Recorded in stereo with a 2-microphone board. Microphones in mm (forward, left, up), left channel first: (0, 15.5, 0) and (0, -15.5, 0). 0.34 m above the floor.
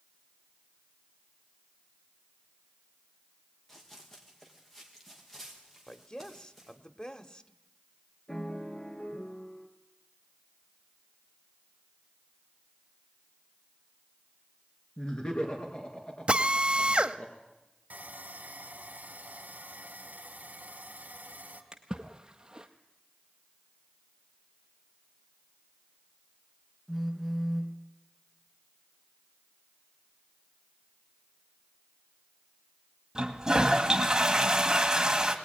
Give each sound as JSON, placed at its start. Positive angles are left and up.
{"t": 3.7, "sound": "running footsteps", "side_deg": 10, "distance_m": 4.0}
{"t": 5.9, "sound": "a woman speaking", "side_deg": 30, "distance_m": 1.1}
{"t": 8.3, "sound": "a piano", "side_deg": 15, "distance_m": 1.9}
{"t": 15.0, "sound": "laughter", "side_deg": 30, "distance_m": 4.5}
{"t": 16.3, "sound": "a drill", "side_deg": -35, "distance_m": 0.8}
{"t": 17.9, "sound": "sawing", "side_deg": -60, "distance_m": 2.5}
{"t": 21.7, "sound": "a splash", "side_deg": -20, "distance_m": 1.8}
{"t": 26.9, "sound": "a phone buzzing", "side_deg": 0, "distance_m": 2.0}
{"t": 33.1, "sound": "a toilet flushing", "side_deg": -20, "distance_m": 2.0}